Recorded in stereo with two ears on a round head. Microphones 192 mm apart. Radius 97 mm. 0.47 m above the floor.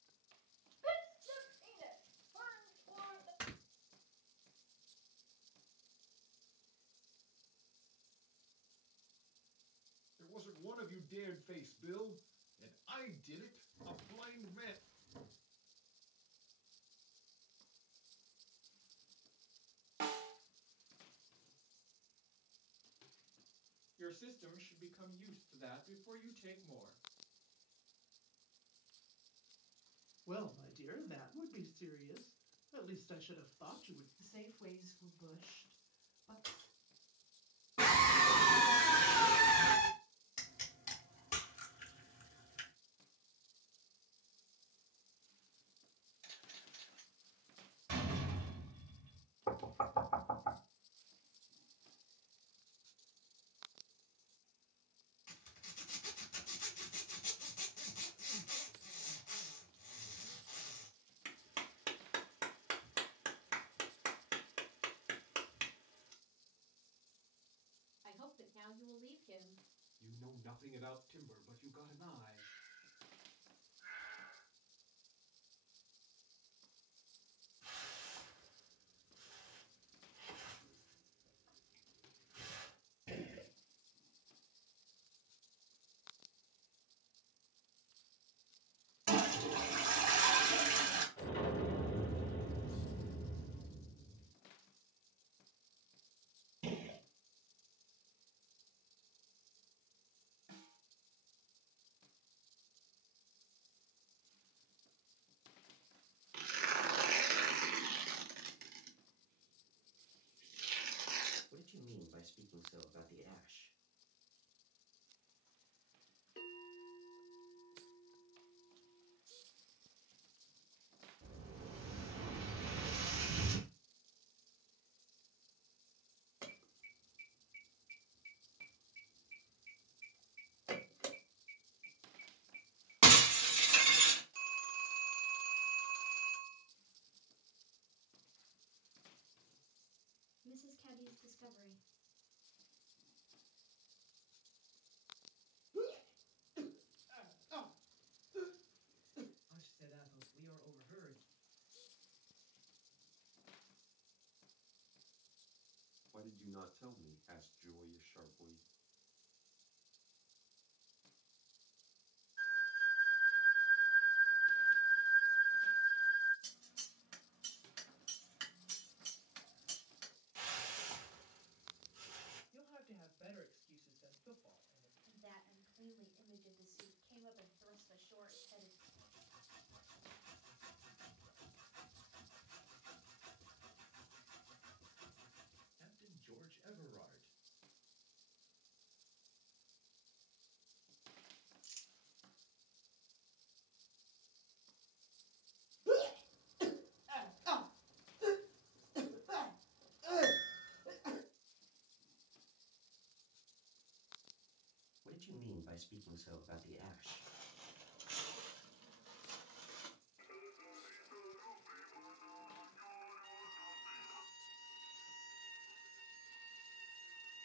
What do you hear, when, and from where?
0.8 s a shout: 5° right (ahead or behind), 1.0 m; by 3.3 s 55° right (ahead or behind), 1.5 m
3.4 s snoring: 10° right (ahead or behind), 1.2 m
10.2 s a man speaking: 30° left (ahead or behind), 0.8 m
13.7 s a crack: 65° right (ahead or behind), 1.5 m
20.0 s a snare drum: 50° right (ahead or behind), 0.7 m
24.0 s a woman speaking: 5° left (ahead or behind), 1.2 m
30.3 s a woman speaking: 20° left (ahead or behind), 0.7 m
34.2 s a woman speaking: 10° left (ahead or behind), 1.4 m
36.4 s a pop: 45° right (ahead or behind), 1.7 m
37.8 s a scream: 20° left (ahead or behind), 1.4 m
40.4 s a pop: 35° left (ahead or behind), 0.6 m
46.2 s a camera shutter: 30° right (ahead or behind), 1.2 m
47.9 s a door slam: 45° right (ahead or behind), 1.7 m
49.5 s knocking: 25° left (ahead or behind), 0.6 m
55.3 s a zipper: 35° left (ahead or behind), 0.7 m
61.2 s a clap: 35° right (ahead or behind), 0.8 m
68.0 s a woman speaking: 25° right (ahead or behind), 1.8 m
70.0 s a man speaking: 35° right (ahead or behind), 1.7 m
72.4 s breathing: 55° right (ahead or behind), 1.7 m
77.6 s a whoosh: 35° right (ahead or behind), 1.1 m
83.1 s a gunshot: 15° right (ahead or behind), 1.0 m
89.1 s a toilet flushing: 40° right (ahead or behind), 0.7 m
91.2 s an explosion: 25° left (ahead or behind), 1.0 m
96.6 s a gunshot: 30° right (ahead or behind), 0.6 m
100.5 s a snare drum: 75° right (ahead or behind), 1.4 m
106.3 s tearing paper: 45° right (ahead or behind), 0.5 m
111.5 s a man speaking: 35° right (ahead or behind), 1.2 m
116.4 s a bell: 45° left (ahead or behind), 0.7 m
121.2 s an explosion: 30° right (ahead or behind), 0.9 m
126.4 s an alarm: 15° right (ahead or behind), 0.5 m
133.0 s breaking glass: 35° right (ahead or behind), 1.0 m
134.3 s a phone ringing: 40° right (ahead or behind), 0.8 m
140.4 s a woman speaking: 40° right (ahead or behind), 2 m
145.7 s a shout: 20° right (ahead or behind), 0.8 m
149.5 s a man speaking: 40° right (ahead or behind), 1.8 m
156.1 s a man speaking: 10° right (ahead or behind), 0.8 m
162.4 s a flute: 40° right (ahead or behind), 0.7 m
166.4 s scissors: 75° right (ahead or behind), 0.9 m
170.3 s a whoosh: 35° right (ahead or behind), 0.5 m
172.5 s a woman speaking: 5° left (ahead or behind), 1.4 m
175.1 s a woman speaking: 45° right (ahead or behind), 1.7 m
178.8 s sawing: 80° right, 1.2 m
185.8 s a man speaking: 45° right (ahead or behind), 1.4 m
191.6 s crumpling: 75° right (ahead or behind), 0.9 m
195.9 s a shout: 20° right (ahead or behind), 1.0 m
200.2 s a chime: 50° right (ahead or behind), 0.7 m
205.1 s a man speaking: 25° right (ahead or behind), 1.0 m
207.1 s footsteps: 25° left (ahead or behind), 0.7 m; by 210.0 s 70° right (ahead or behind), 1.4 m
210.2 s singing: 35° left (ahead or behind), 0.7 m
213.2 s a violin: 25° right (ahead or behind), 0.9 m